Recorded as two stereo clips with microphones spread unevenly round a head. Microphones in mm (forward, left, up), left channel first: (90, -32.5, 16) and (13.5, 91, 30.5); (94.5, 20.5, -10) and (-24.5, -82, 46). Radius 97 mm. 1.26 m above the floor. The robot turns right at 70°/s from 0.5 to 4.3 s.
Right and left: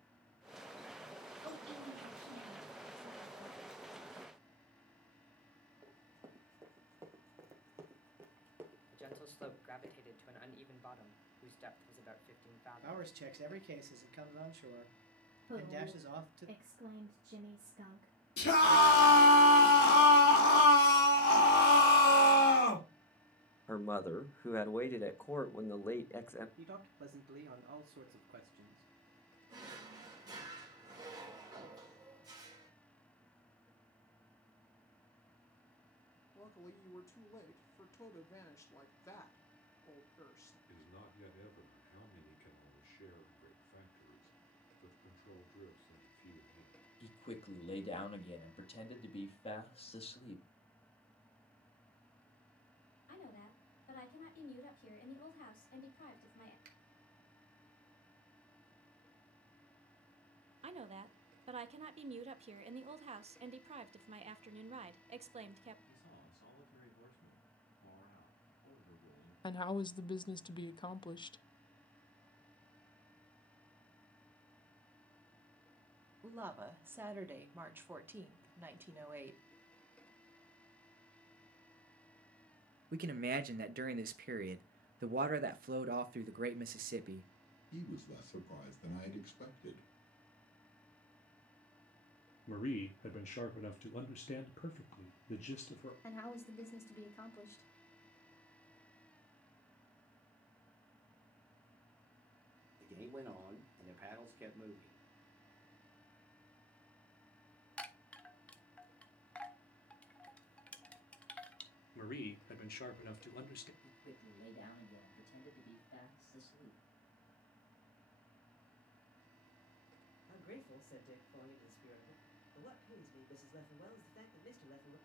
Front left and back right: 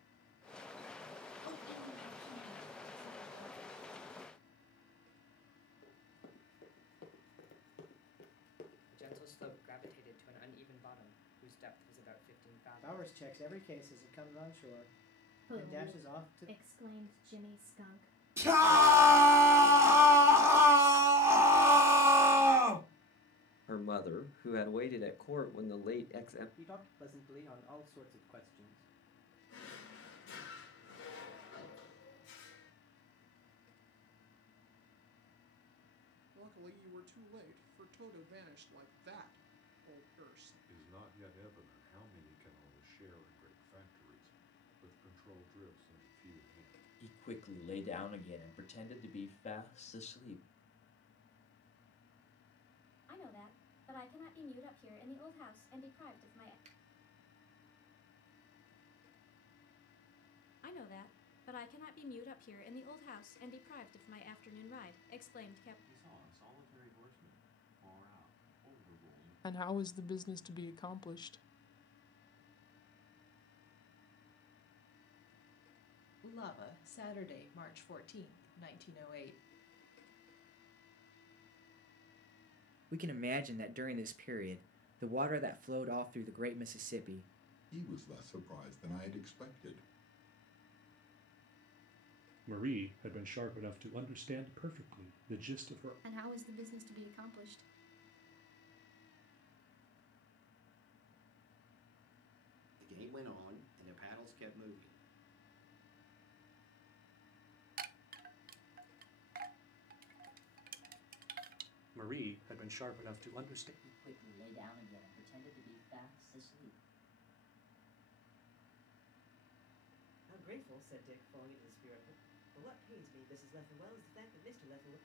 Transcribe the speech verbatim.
The gentle slope gravitated to an uneven bottom, whose depth was about fifteen fathoms. Bowers checks every case as it comes on shore Boom. and dashes off to... exclaimed Jimmy Skunk. Her mother, who had waited at court when the late ex-em... He talked pleasantly on all sorts of questions. Luckily, you were too late, for Toto vanished like that, old person. It is not yet evident how many can own a share in great factories, but control drifts into few of them. He quickly lay down again and pretended to be fast asleep. I know that, but I cannot be mewed up here in the old house and deprived of my... I know that, but I cannot be mewed up here in the old house and deprived of my afternoon ride, exclaimed Cap... He saw a solitary horseman, far out, overrolling. And how is the business to be accomplished? Lava, Saturday, March fourteenth, nineteen oh eight. We can imagine that during this period, the water that flowed off through the great Mississippi... He was less surprised than I had expected. Marie had been sharp enough to understand perfectly the gist of her... And how is the business to be accomplished? The game went on, and the paddles kept moving. Marie had been sharp enough to understand... He quickly lay down again and pretended to be fast asleep. I'm grateful, said Dick, falling into the spirit of it. But what pains me, Missus Leffenwell, is the fact that Mister Leffenwell...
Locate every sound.
1.4 s a woman speaking: 55° left, 3.5 m; by 3.6 s 150° right, 3.5 m
5.8 s running footsteps: 60° left, 2.5 m; by 9.9 s 150° left, 1.2 m
8.9 s a man speaking: 20° left, 1.7 m
12.8 s a man speaking: 120° left, 1.3 m
15.5 s a woman speaking: 175° left, 1.1 m
18.4 s a scream: 65° right, 2.5 m
23.7 s a man speaking: 20° left, 1.0 m
26.6 s a man speaking: 120° left, 1.2 m
29.5 s a drawer: 65° left, 2 m
36.4 s a woman speaking: 120° right, 0.8 m
40.7 s a man speaking: 70° right, 6.5 m
47.0 s a man speaking: 10° right, 1.6 m
53.1 s a woman speaking: 40° right, 5.5 m
56.6 s a finger snap: 170° left, 1.0 m
60.6 s a woman speaking: 75° left, 0.9 m
65.9 s a man speaking: 75° right, 4 m
69.4 s a woman speaking: 5° right, 0.6 m
76.2 s a woman speaking: 45° left, 1.4 m
82.9 s a man speaking: 165° left, 0.6 m
87.7 s a man speaking: 45° right, 4 m
92.5 s a man speaking: 95° right, 0.8 m
96.0 s a woman speaking: 130° right, 1.0 m
102.8 s a man speaking: 155° right, 1.3 m
107.8 s a chime: 125° right, 0.6 m
112.0 s a man speaking: 65° right, 1.3 m
113.8 s a man speaking: 85° right, 6.5 m
120.3 s a man speaking: 95° right, 4 m